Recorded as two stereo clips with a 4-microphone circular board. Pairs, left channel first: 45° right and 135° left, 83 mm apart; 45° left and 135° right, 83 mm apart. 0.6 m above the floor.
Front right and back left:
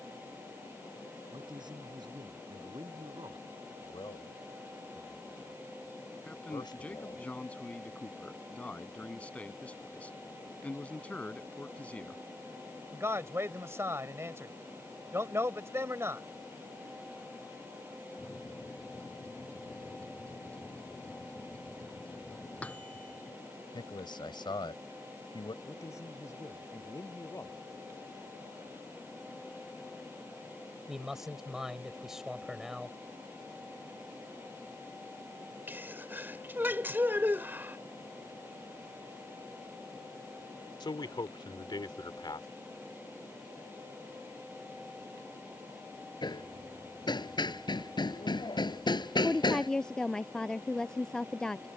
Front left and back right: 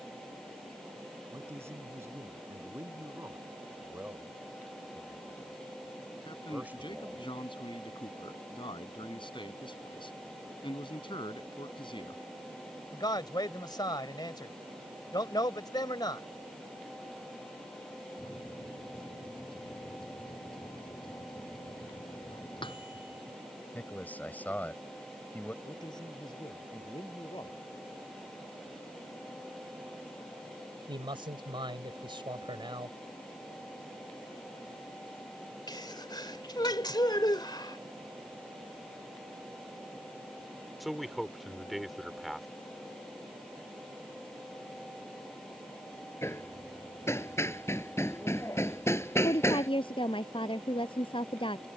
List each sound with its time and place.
1.3 s a man speaking: 165° left
3.8 s a man speaking: 65° right
6.2 s a man speaking: 30° left
12.9 s a man speaking: 80° left
18.2 s a microwave: 30° left
23.7 s a man speaking: 25° right
25.6 s a man speaking: 10° left
30.9 s a man speaking: 140° right
35.7 s a sneeze: 70° left
40.8 s a man speaking: 45° right
46.2 s hammering: 15° right
49.2 s a woman speaking: 40° left